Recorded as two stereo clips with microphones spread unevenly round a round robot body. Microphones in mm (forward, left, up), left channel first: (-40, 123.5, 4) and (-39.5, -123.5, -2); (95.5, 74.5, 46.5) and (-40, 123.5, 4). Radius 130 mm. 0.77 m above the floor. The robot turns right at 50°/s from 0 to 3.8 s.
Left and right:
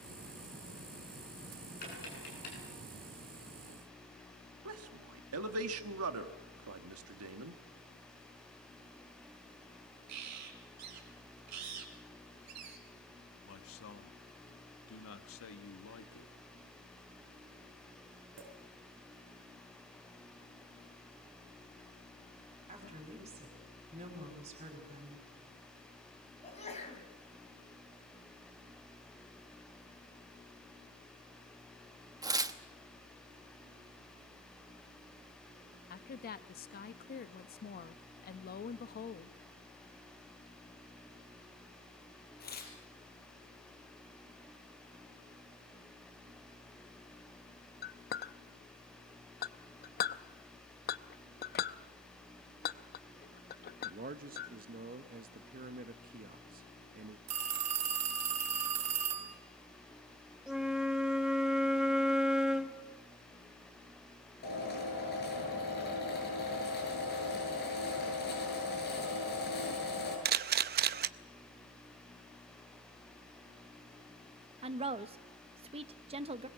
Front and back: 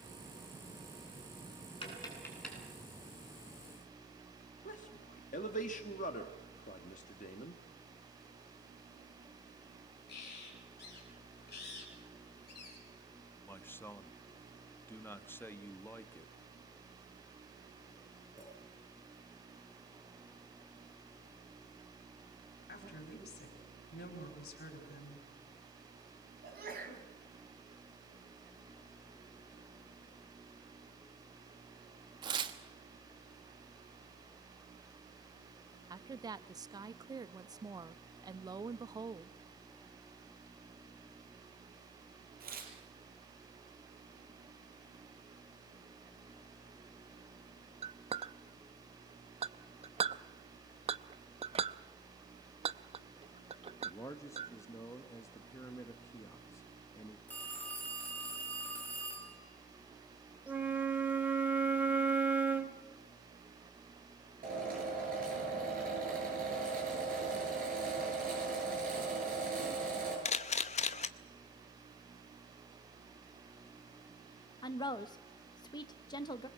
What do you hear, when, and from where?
1.8 s tapping: 30° left, 8.5 m; by 2.6 s 70° left, 8.5 m
4.7 s a man speaking: 75° right, 1.6 m
10.1 s a bird: 60° right, 3 m
13.4 s a man speaking: 65° left, 1.4 m
18.4 s a clink: 130° right, 6 m
22.7 s a woman speaking: 20° right, 5 m
26.4 s a sneeze: 155° left, 5.5 m
32.2 s tearing paper: 160° right, 1.1 m
35.9 s a woman speaking: 130° left, 0.6 m
42.4 s tearing paper: 140° left, 4.5 m
47.8 s a clink: 135° left, 0.7 m
53.8 s a man speaking: 105° right, 0.7 m
57.3 s a phone ringing: 105° right, 2.0 m
60.5 s a flute: 170° right, 1.0 m
64.4 s a drill: 140° left, 9.5 m
70.2 s a camera shutter: 65° right, 0.5 m
74.6 s a woman speaking: 85° right, 0.6 m